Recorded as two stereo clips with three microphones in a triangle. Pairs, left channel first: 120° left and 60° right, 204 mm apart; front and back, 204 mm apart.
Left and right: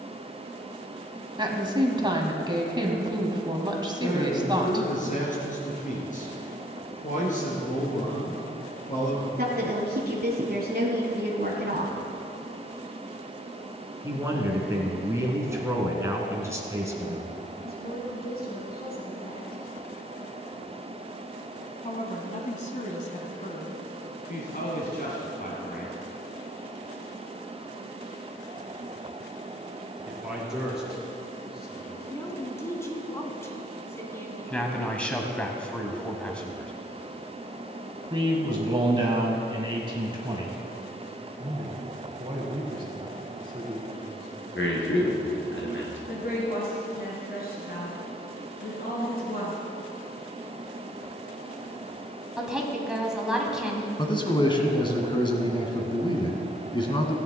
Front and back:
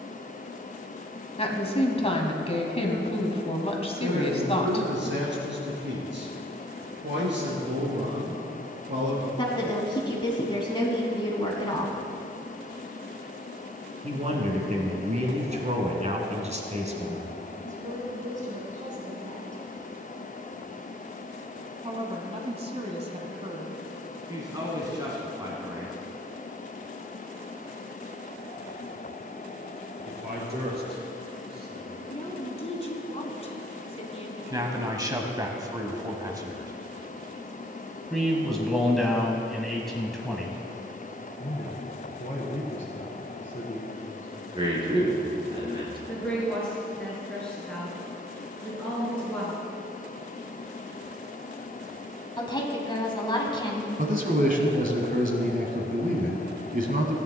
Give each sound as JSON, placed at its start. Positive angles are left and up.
{"t": 1.4, "sound": "a woman speaking", "azimuth_deg": -15, "distance_m": 1.4}
{"t": 4.0, "sound": "a man speaking", "azimuth_deg": 165, "distance_m": 3.5}
{"t": 9.4, "sound": "a woman speaking", "azimuth_deg": -60, "distance_m": 1.4}
{"t": 14.0, "sound": "a man speaking", "azimuth_deg": -130, "distance_m": 1.9}
{"t": 17.6, "sound": "a woman speaking", "azimuth_deg": 140, "distance_m": 2.5}
{"t": 21.8, "sound": "a woman speaking", "azimuth_deg": 140, "distance_m": 1.4}
{"t": 24.3, "sound": "a woman speaking", "azimuth_deg": 115, "distance_m": 1.4}
{"t": 30.1, "sound": "a man speaking", "azimuth_deg": -145, "distance_m": 3.5}
{"t": 32.1, "sound": "a woman speaking", "azimuth_deg": 45, "distance_m": 1.8}
{"t": 34.5, "sound": "a man speaking", "azimuth_deg": -170, "distance_m": 1.2}
{"t": 38.1, "sound": "a man speaking", "azimuth_deg": -90, "distance_m": 1.2}
{"t": 41.4, "sound": "a man speaking", "azimuth_deg": -10, "distance_m": 1.5}
{"t": 44.5, "sound": "a man speaking", "azimuth_deg": 115, "distance_m": 3.0}
{"t": 46.1, "sound": "a woman speaking", "azimuth_deg": 85, "distance_m": 2.5}
{"t": 52.4, "sound": "a woman speaking", "azimuth_deg": 25, "distance_m": 1.7}
{"t": 54.0, "sound": "a man speaking", "azimuth_deg": 175, "distance_m": 1.4}